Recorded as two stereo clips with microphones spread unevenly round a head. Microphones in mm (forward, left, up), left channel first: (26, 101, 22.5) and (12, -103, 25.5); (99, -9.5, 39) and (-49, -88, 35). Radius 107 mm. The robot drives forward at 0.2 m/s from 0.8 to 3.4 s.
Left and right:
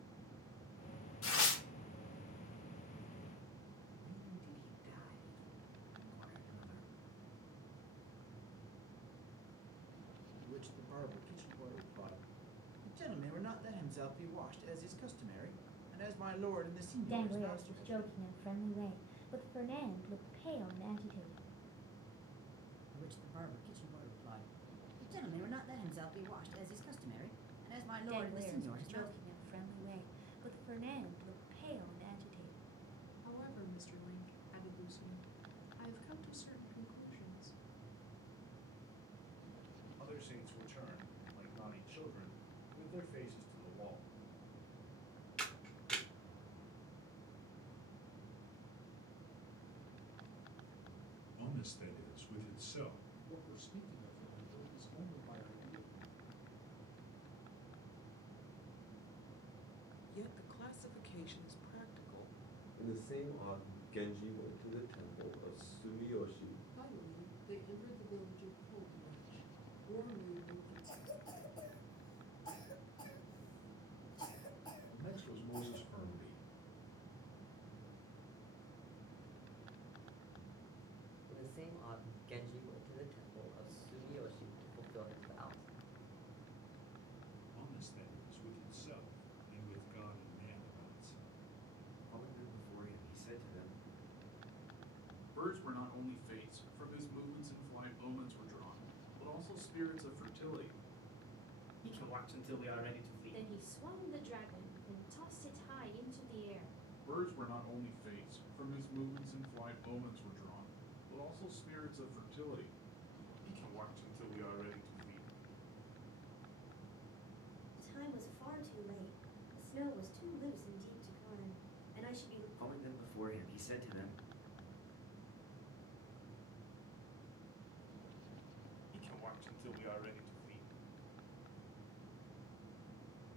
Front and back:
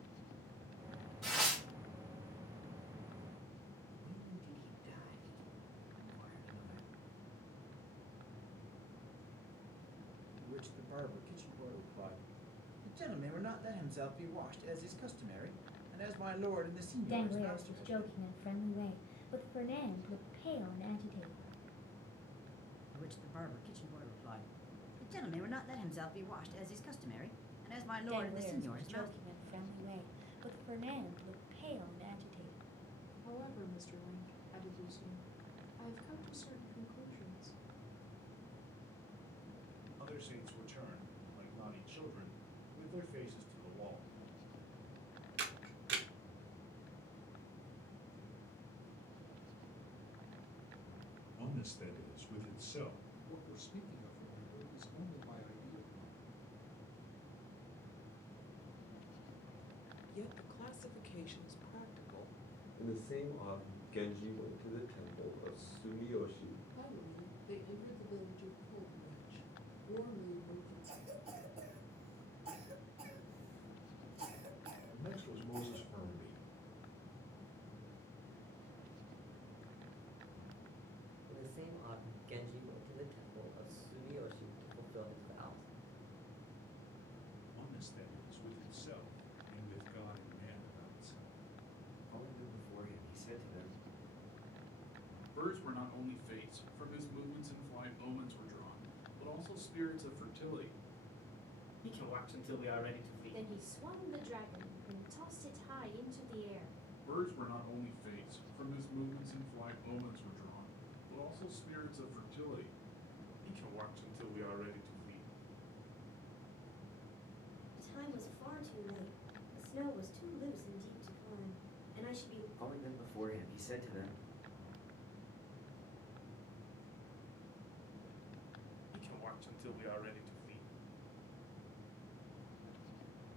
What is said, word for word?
Richard the barber, kitchen boy, replied, "The gentleman will not let himself be washed as is customary, and as my lord and the senior Danglars was joking in a friendly way, but Fernand looked pale and agitated. Richard the barber, kitchen boy, replied, "The gentleman will not let himself be washed as is customary, and as my lord and the senior was joking in a friendly way, but Fernand looked pale and agitated." "However, Mister Link," added Lucien, "I have come to certain conclusions." Other saints will turn, like naughty children, with their faces to the wall. Onus, that is, with itself. What we're speaking of here is only my idea. Yet the classification is practical. In the same autumn, Genji went to the temple of Sumiyoshi. Finally, they entered the village of Pilgrimage, warmly awaiting. Next was Moses Fernby. In the same autumn, Genji went to the temple of Sumiyoshi to fulfill his vows. Oneness, that is, with itself, and with God and man about itself. Falling before him, he said to them, "Birds were not only fates, from whose movements and flight omens were drawn, but also spirits of fertility." "He can watch until we are ready to flee." Then he swung the dragon and tossed it high into the air. "Birds were not only fates, from whose movements and flight omens were drawn, but also spirits of fertility." "He can watch until we are ready to flee." The time was far too late. The snow was too loose and deep to climb, and I should be... Falling them before him, he said to them, "He can watch until we are ready to flee."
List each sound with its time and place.
1.2 s tearing paper: 115° left, 0.7 m; by 1.6 s 125° left, 0.7 m
4.0 s a man speaking: 50° left, 3 m
10.4 s a man speaking: 145° right, 1.0 m
17.1 s a woman speaking: 5° left, 0.5 m
22.9 s a man speaking: 55° right, 0.7 m
28.1 s a woman speaking: 125° right, 0.6 m
33.2 s a woman speaking: 95° left, 0.8 m
40.0 s a man speaking: 160° left, 1.6 m
45.4 s a camera shutter: 170° left, 0.6 m
51.4 s a man speaking: 105° left, 1.4 m
53.3 s a man speaking: 20° left, 1.5 m
60.1 s a woman speaking: 65° left, 0.6 m
62.8 s a man speaking: 55° left, 0.9 m
66.8 s a woman speaking: 30° left, 3 m
70.8 s a cough: 155° left, 0.6 m
74.9 s a man speaking: 80° left, 1.1 m
81.3 s a man speaking: straight behind, 0.9 m
87.5 s a man speaking: 30° left, 1.7 m
92.1 s a man speaking: 45° left, 2.5 m
95.3 s a man speaking: 65° left, 1.9 m
101.8 s a man speaking: 40° left, 2.5 m
103.3 s a woman speaking: 160° left, 0.9 m
107.1 s a man speaking: 35° left, 1.8 m
113.5 s a man speaking: 170° right, 1.7 m
117.8 s a woman speaking: 40° left, 2.5 m
122.6 s a man speaking: 100° left, 1.1 m
128.9 s a man speaking: 35° left, 1.0 m